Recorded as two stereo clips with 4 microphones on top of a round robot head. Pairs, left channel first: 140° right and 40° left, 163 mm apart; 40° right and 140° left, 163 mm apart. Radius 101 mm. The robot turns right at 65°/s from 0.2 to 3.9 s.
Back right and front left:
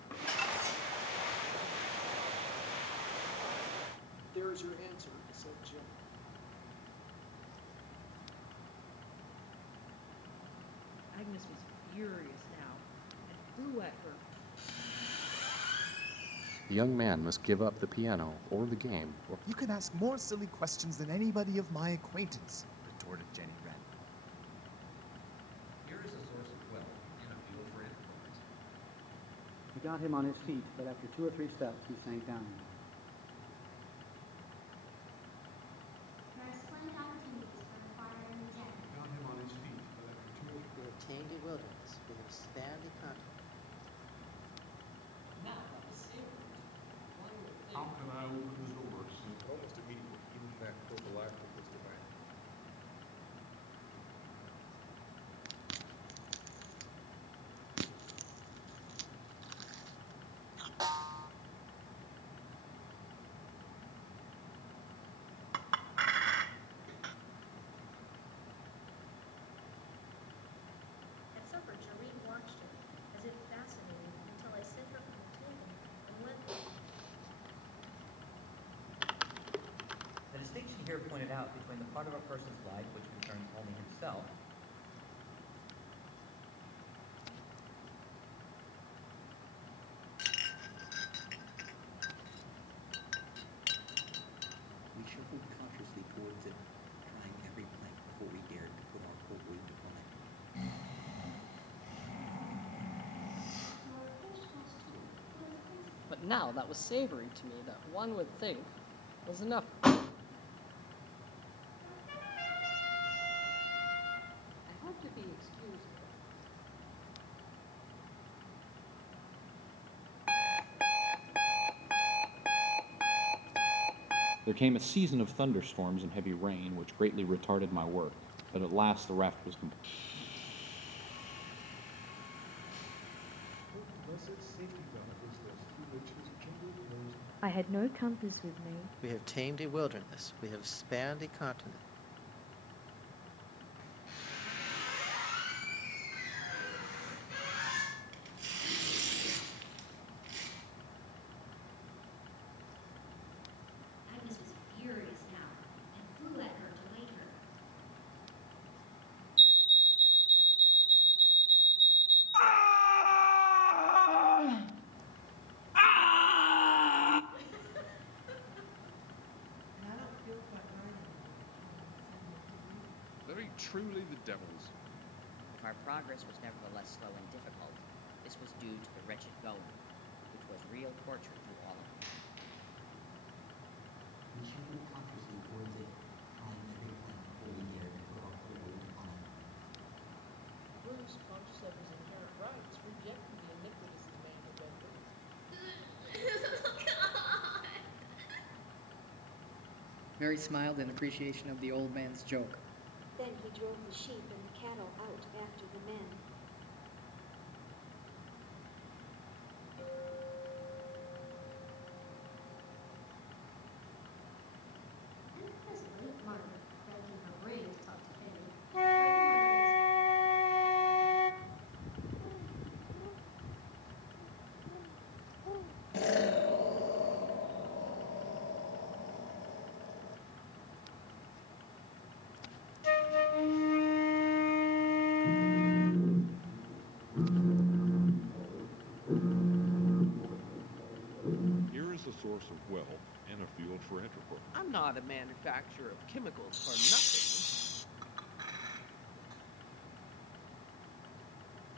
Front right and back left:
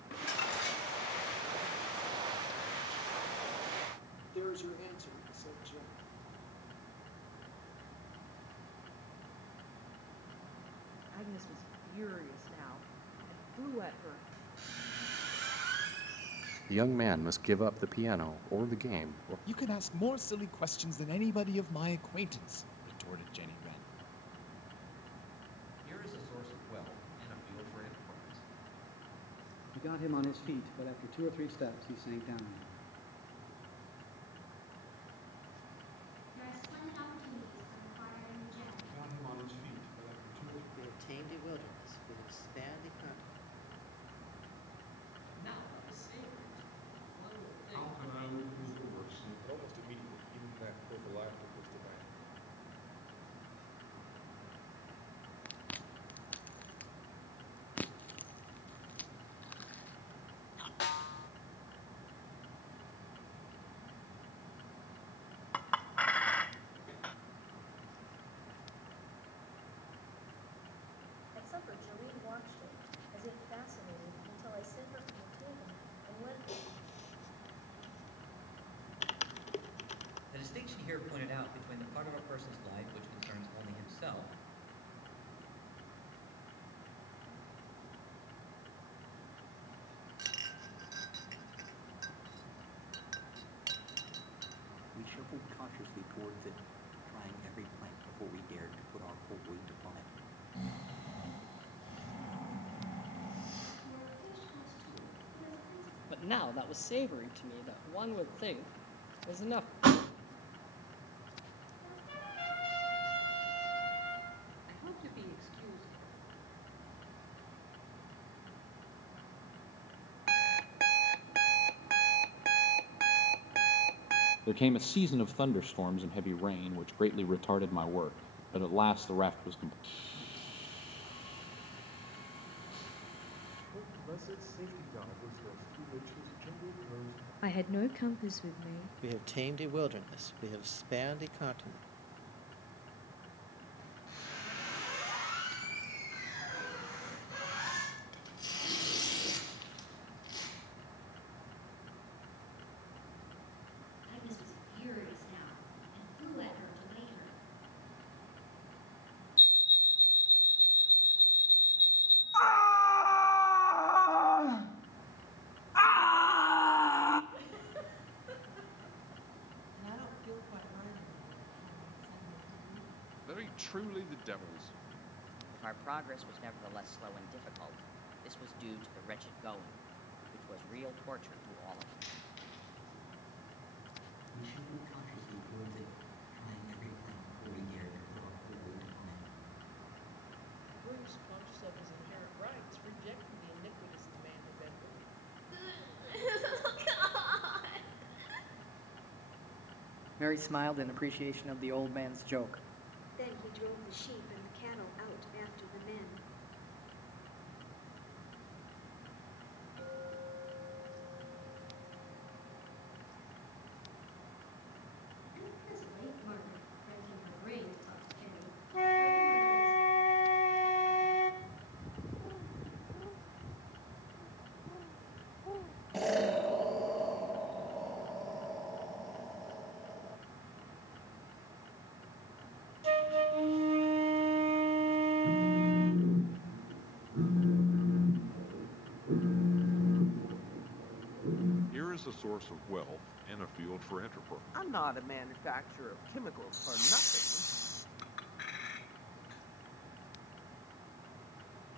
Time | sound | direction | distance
0.1 | crumpling | 65° right | 5.5 m
4.3 | a woman speaking | 90° right | 2.5 m
11.1 | a woman speaking | 150° right | 1.4 m
14.3 | a squeak | 160° left | 6.5 m
16.7 | a man speaking | 85° left | 0.7 m
19.5 | a man speaking | 15° right | 0.5 m
25.9 | a man speaking | 125° right | 4.5 m
29.8 | a man speaking | 35° right | 1.4 m
36.4 | a woman speaking | 35° right | 9 m
38.8 | a man speaking | 160° right | 6 m
40.8 | a man speaking | 75° right | 2.5 m
45.2 | a man speaking | 15° right | 6.5 m
47.7 | a man speaking | 40° right | 8 m
49.4 | a man speaking | 170° right | 3.5 m
55.5 | chewing | 45° left | 0.7 m
60.8 | a snare drum | 30° right | 1.1 m
65.5 | a clink | 45° left | 0.9 m
71.3 | a woman speaking | 145° right | 4 m
76.5 | typing on a keyboard | 40° right | 0.9 m
80.3 | a man speaking | 115° left | 5 m
83.2 | a finger snap | 95° right | 2.5 m
90.2 | a clink | 150° right | 0.7 m
95.0 | a man speaking | 65° left | 2.5 m
100.5 | snoring | 100° right | 8.5 m
103.8 | a woman speaking | 25° right | 8 m
106.1 | a man speaking | 80° right | 1.3 m
109.8 | a thud | 130° left | 0.5 m
111.8 | a trumpet | 100° right | 7.5 m
114.7 | a man speaking | 150° left | 2.5 m
120.3 | an alarm clock | 120° left | 0.8 m
124.5 | a man speaking | 5° left | 0.7 m
129.8 | sawing | 95° right | 6.5 m
133.7 | a man speaking | 70° left | 3.5 m
137.4 | a woman speaking | 40° right | 0.9 m
139.0 | a man speaking | 125° left | 0.7 m
143.8 | a squeak | 110° right | 9 m
148.0 | tearing paper | 30° left | 4 m
154.1 | a woman speaking | 90° right | 9 m
159.4 | a fire alarm | 25° left | 2.5 m
162.3 | a scream | 110° right | 1.4 m
167.3 | a giggle | 140° right | 4.5 m
169.8 | a woman speaking | 85° left | 7 m
173.3 | a man speaking | 135° right | 1.1 m
175.5 | a man speaking | 135° right | 1.4 m
182.0 | a dropped coin | 40° right | 8.5 m
184.3 | a man speaking | 30° right | 8.5 m
190.8 | a woman speaking | 95° left | 3.5 m
195.5 | crying | 65° left | 4 m
200.2 | a man speaking | 65° left | 1.4 m
203.2 | a woman speaking | 20° right | 2.5 m
209.8 | a clink | 165° left | 4.5 m
215.3 | a woman speaking | 70° right | 7.5 m
218.7 | a flute | 90° right | 1.4 m
221.4 | a bird | 110° right | 0.6 m
225.9 | an explosion | 130° right | 2.5 m
232.8 | a flute | 165° right | 0.8 m
235.2 | a phone buzzing | 125° left | 2.5 m
241.7 | a man speaking | 45° left | 0.8 m
244.5 | a woman speaking | 110° right | 0.8 m
246.5 | laughter | 110° right | 0.7 m
248.0 | a clink | 30° right | 1.8 m